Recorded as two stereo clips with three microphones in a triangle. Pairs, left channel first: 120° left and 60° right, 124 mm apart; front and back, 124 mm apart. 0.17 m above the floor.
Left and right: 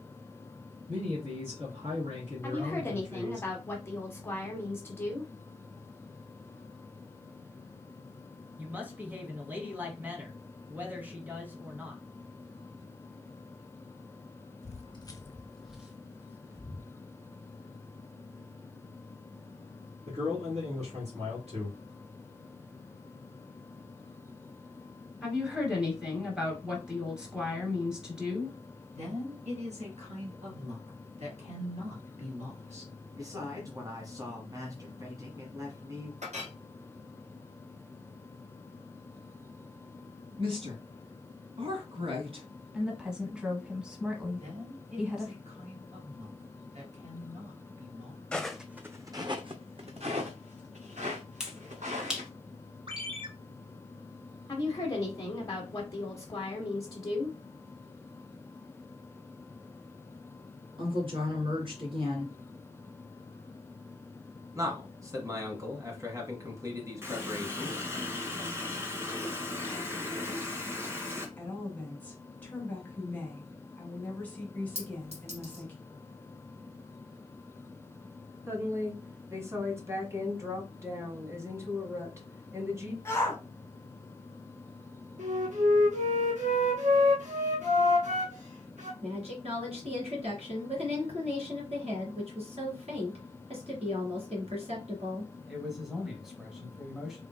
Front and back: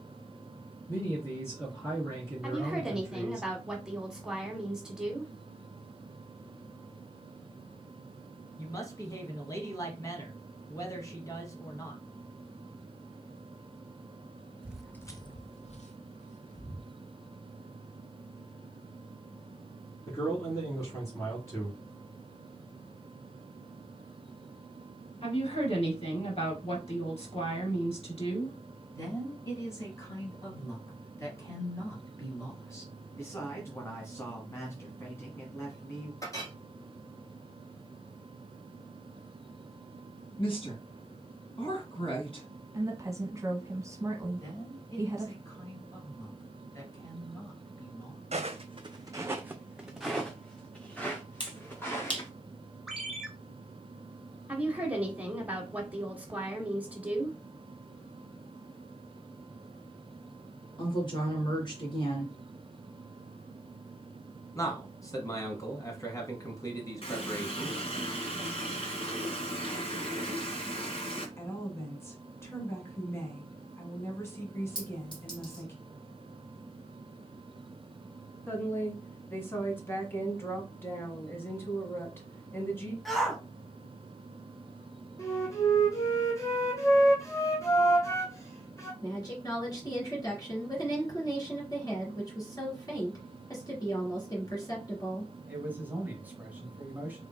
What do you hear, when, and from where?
0.9 s a man speaking: 60° right, 2 m
2.4 s a woman speaking: 105° left, 1.6 m
8.6 s a woman speaking: straight ahead, 1.4 m
14.6 s footsteps: 100° left, 0.5 m; by 16.9 s 5° left, 1.4 m
20.1 s a man speaking: 55° right, 2.5 m
25.2 s a woman speaking: 25° left, 2 m
28.9 s a woman speaking: 65° right, 2.5 m
33.2 s a man speaking: 45° right, 1.4 m
36.2 s a clink: 60° right, 2 m
40.4 s a woman speaking: 30° right, 3 m
42.7 s a woman speaking: 140° right, 1.3 m
44.4 s a woman speaking: 60° right, 2.5 m
48.3 s footsteps: 155° right, 0.7 m; by 52.3 s 70° right, 2 m
51.4 s a finger snap: 25° left, 1.2 m
52.9 s a ringtone: 95° right, 1.0 m
54.5 s a woman speaking: 115° left, 1.4 m
60.8 s a woman speaking: 35° right, 2.5 m
64.5 s a man speaking: 30° right, 1.4 m
67.0 s a running tap: 5° left, 1.2 m
71.4 s a woman speaking: 55° left, 1.7 m
74.8 s a clink: 45° right, 2.5 m
78.5 s a woman speaking: 35° right, 1.3 m
83.0 s a shout: 85° left, 1.3 m
85.2 s a flute: 65° right, 1.6 m
89.0 s a woman speaking: 50° right, 3 m
95.5 s a man speaking: 140° right, 1.6 m